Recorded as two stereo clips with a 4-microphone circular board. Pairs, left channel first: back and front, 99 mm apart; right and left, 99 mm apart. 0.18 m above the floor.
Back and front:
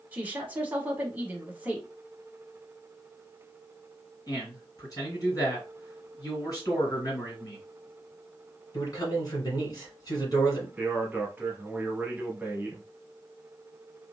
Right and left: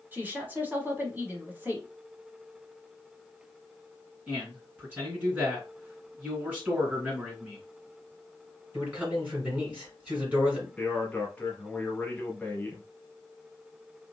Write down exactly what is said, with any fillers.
She shuts herself up in Eden with Satan. And, pretending to do that, you'll restore her memory of me. He would come in from beneath, through the door that... They are, Doctor, and we are ready to obey you.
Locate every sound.
0.1 s a woman speaking: 50° left, 1.1 m
4.3 s a man speaking: 150° left, 2 m
8.7 s a man speaking: 155° left, 1.9 m
10.8 s a man speaking: 45° right, 1.0 m